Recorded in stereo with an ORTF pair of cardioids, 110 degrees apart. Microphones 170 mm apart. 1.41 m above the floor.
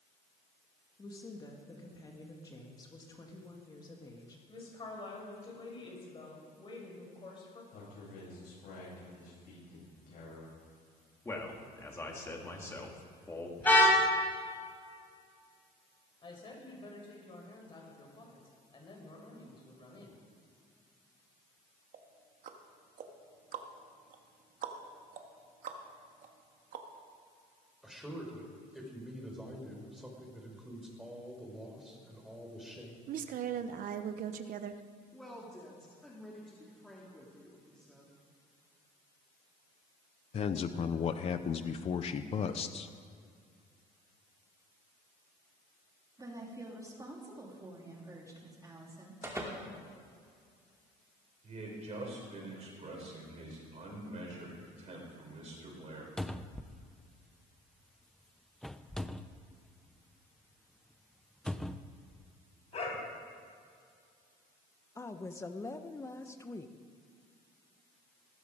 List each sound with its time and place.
1.0 s a woman speaking: 25° left, 2.5 m
4.5 s a woman speaking: 30° left, 6 m
7.7 s a man speaking: 60° left, 8.5 m
11.2 s a man speaking: 15° left, 3 m
13.6 s a car horn: 10° left, 5.5 m
16.2 s a woman speaking: 30° left, 5 m
21.9 s ticking: 60° right, 1.6 m
27.8 s a man speaking: 5° right, 4.5 m
33.1 s a woman speaking: 55° right, 1.0 m
35.1 s a woman speaking: 5° left, 2.5 m
40.3 s a man speaking: 40° left, 0.8 m
46.2 s a woman speaking: 20° right, 3.5 m
49.2 s a door slam: 15° right, 2.5 m
51.4 s a man speaking: 40° right, 6 m
56.2 s a cupboard door: 5° left, 0.6 m
62.7 s a dog barking: 40° left, 3.5 m
65.0 s a woman speaking: 15° left, 1.2 m